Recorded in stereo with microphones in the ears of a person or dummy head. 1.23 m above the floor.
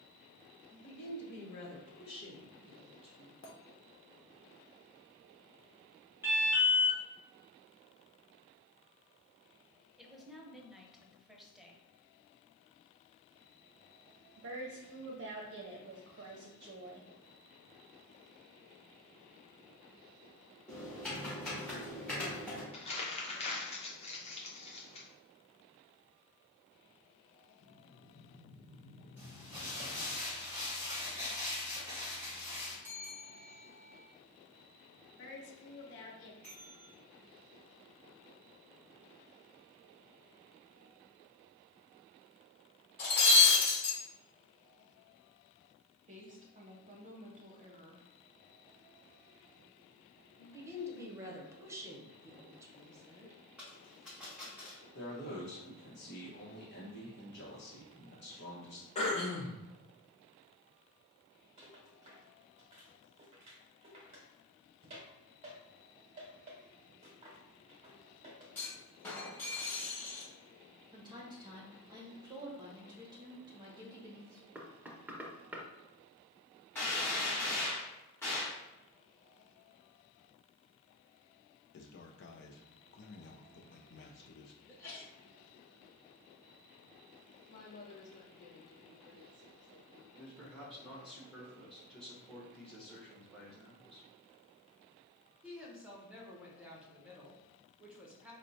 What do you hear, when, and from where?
0.7 s a woman speaking: 65° left (ahead or behind), 0.9 m; by 3.3 s 5° left (ahead or behind), 1.4 m
3.4 s a clink: 60° left (ahead or behind), 0.7 m
6.2 s an alarm: 10° right (ahead or behind), 0.9 m
10.0 s a woman speaking: centre (ahead or behind), 0.7 m
14.4 s a woman speaking: 50° right (ahead or behind), 0.6 m
20.7 s typing on a keyboard: 10° left (ahead or behind), 1.2 m
22.7 s crumpling: 30° left (ahead or behind), 0.5 m
27.6 s breathing: 60° left (ahead or behind), 0.6 m
29.2 s crumpling: 10° right (ahead or behind), 1.6 m
32.8 s a bell: 10° right (ahead or behind), 0.6 m
35.1 s a woman speaking: 55° left (ahead or behind), 0.8 m
36.4 s a bell: 10° left (ahead or behind), 1.1 m
43.0 s breaking glass: 45° left (ahead or behind), 1.1 m
46.1 s a woman speaking: 30° right (ahead or behind), 0.8 m
50.4 s a woman speaking: 15° right (ahead or behind), 0.8 m
53.6 s a dropped coin: centre (ahead or behind), 0.7 m
55.0 s a man speaking: 50° left (ahead or behind), 1.0 m
59.0 s throat clearing: 30° left (ahead or behind), 0.7 m
61.6 s a rattle: 35° right (ahead or behind), 0.9 m
68.5 s a clunk: 15° left (ahead or behind), 0.9 m
70.9 s a woman speaking: 15° right (ahead or behind), 0.8 m
74.5 s knocking: 10° right (ahead or behind), 0.6 m
76.8 s a gunshot: 10° left (ahead or behind), 1.2 m
81.7 s a man speaking: 50° left (ahead or behind), 0.5 m
84.7 s a sneeze: 15° left (ahead or behind), 0.7 m
87.5 s a woman speaking: 30° left (ahead or behind), 0.8 m
90.2 s a man speaking: 5° left (ahead or behind), 1.1 m
95.4 s a woman speaking: 5° right (ahead or behind), 0.8 m